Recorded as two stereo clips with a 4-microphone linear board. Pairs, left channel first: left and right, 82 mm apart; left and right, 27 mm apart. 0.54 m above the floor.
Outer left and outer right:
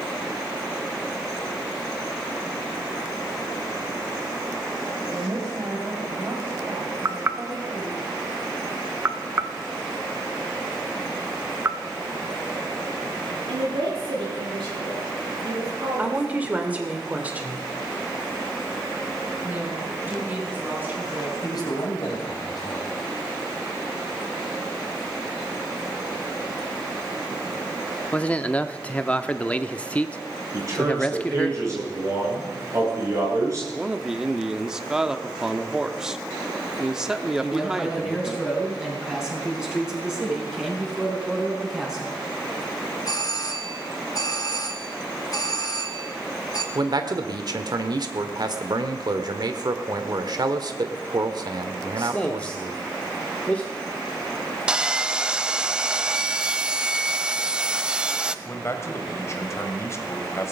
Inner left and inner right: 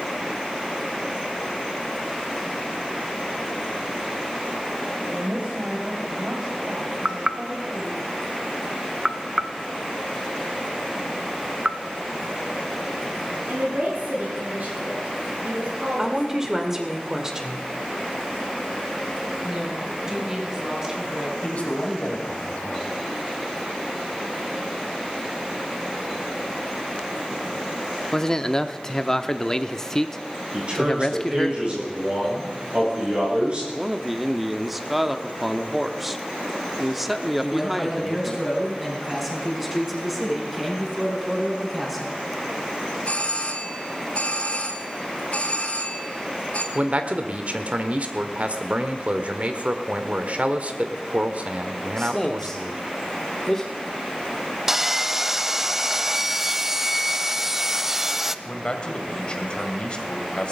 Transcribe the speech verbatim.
I want you to answer me a question. No, Jimmy has lost her voice. He's the one that. Wasn't it enough to have offered the lady his seat? He to have rescued her? Of one of the others. One of the Indians got up upon a horse, and he set me up he behind him. He went by the nearest road, and passing through the streets of the city, came before the portal of the castle. Went back to the beach and turning eastward past the burning enclosure, made for a point where a shallow spit of coral sand ran out towards the Went back to the beach and turning eastward past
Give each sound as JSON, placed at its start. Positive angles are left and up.
{"t": 5.1, "sound": "a woman speaking", "side_deg": -40, "distance_m": 3.5}
{"t": 7.0, "sound": "knocking", "side_deg": -30, "distance_m": 0.6}
{"t": 13.5, "sound": "a woman speaking", "side_deg": -80, "distance_m": 7.0}
{"t": 16.0, "sound": "a woman speaking", "side_deg": -15, "distance_m": 2.5}
{"t": 19.4, "sound": "a woman speaking", "side_deg": -25, "distance_m": 5.0}
{"t": 21.4, "sound": "a man speaking", "side_deg": 50, "distance_m": 4.0}
{"t": 28.1, "sound": "a man speaking", "side_deg": 15, "distance_m": 0.7}
{"t": 30.5, "sound": "a man speaking", "side_deg": -45, "distance_m": 8.5}
{"t": 33.7, "sound": "a man speaking", "side_deg": -10, "distance_m": 0.9}
{"t": 37.4, "sound": "a man speaking", "side_deg": -5, "distance_m": 5.0}
{"t": 43.1, "sound": "a doorbell", "side_deg": 50, "distance_m": 1.6}
{"t": 46.8, "sound": "a man speaking", "side_deg": -55, "distance_m": 1.4}
{"t": 52.0, "sound": "a man speaking", "side_deg": 15, "distance_m": 1.2}
{"t": 54.7, "sound": "sawing", "side_deg": -15, "distance_m": 0.5}
{"t": 58.5, "sound": "a man speaking", "side_deg": 35, "distance_m": 2.0}